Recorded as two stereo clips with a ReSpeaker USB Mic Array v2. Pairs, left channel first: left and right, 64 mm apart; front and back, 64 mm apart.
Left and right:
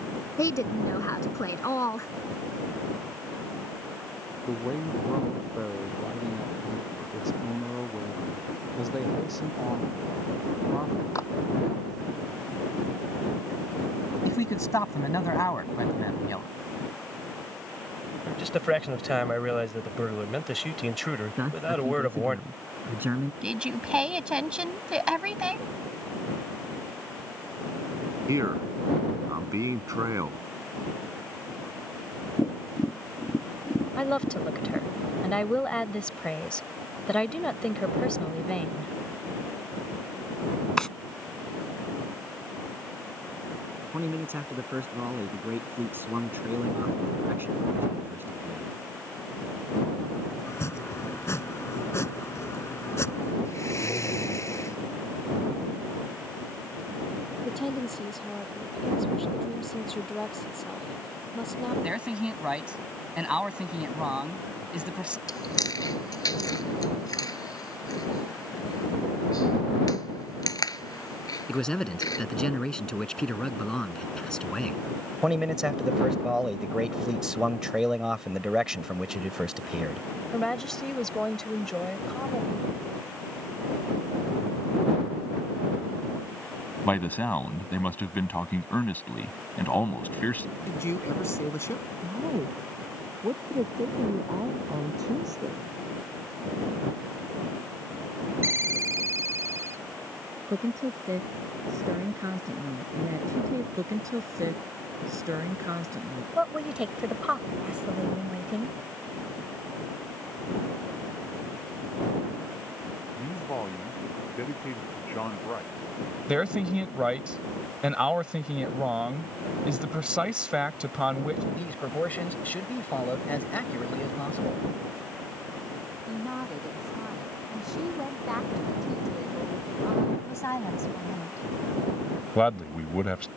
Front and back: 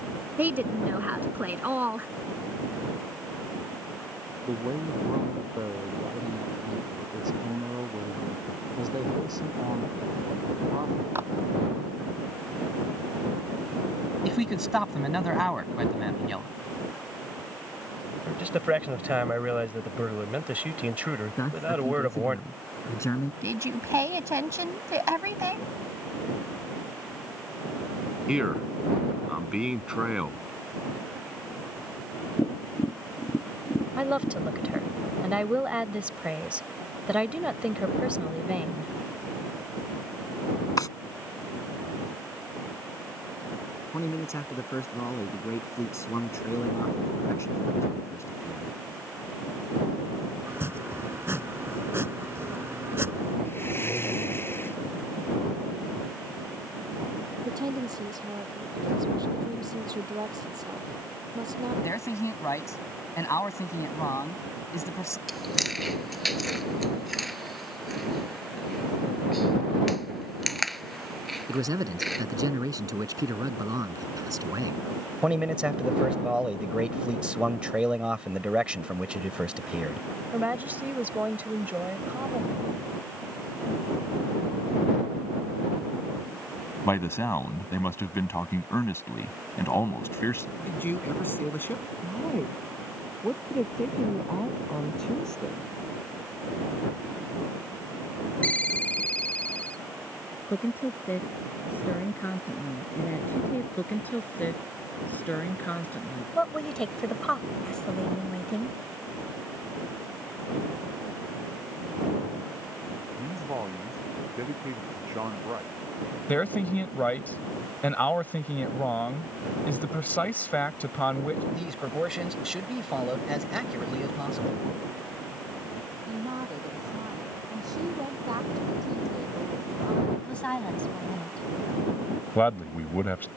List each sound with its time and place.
0.4 s a woman speaking: 120° left
4.5 s a man speaking: straight behind
11.2 s a clap: 125° left
14.2 s a man speaking: 95° left
18.3 s a man speaking: 175° right
21.4 s a man speaking: 35° right
23.4 s a woman speaking: 160° right
28.3 s a man speaking: 105° right
32.4 s tapping: 30° left
34.0 s a woman speaking: 140° left
40.8 s a drawer: 10° left
43.9 s a man speaking: 35° right
50.5 s chopping: 130° left
53.5 s snoring: 55° left
57.4 s a woman speaking: straight behind
61.8 s a man speaking: 20° right
65.3 s chewing: 90° left
71.5 s a man speaking: 170° left
75.2 s a man speaking: 145° right
80.3 s a woman speaking: 165° left
86.8 s a man speaking: 35° left
90.6 s a man speaking: 55° left
92.0 s a woman speaking: 80° right
98.4 s a ringtone: 60° right
100.5 s a woman speaking: 55° right
103.7 s a woman speaking: 60° right
106.3 s a woman speaking: 50° right
113.2 s a man speaking: 145° left
116.3 s a man speaking: 30° right
121.5 s a man speaking: 110° left
126.1 s a woman speaking: 175° right
130.2 s a woman speaking: 70° left
132.3 s a man speaking: 30° left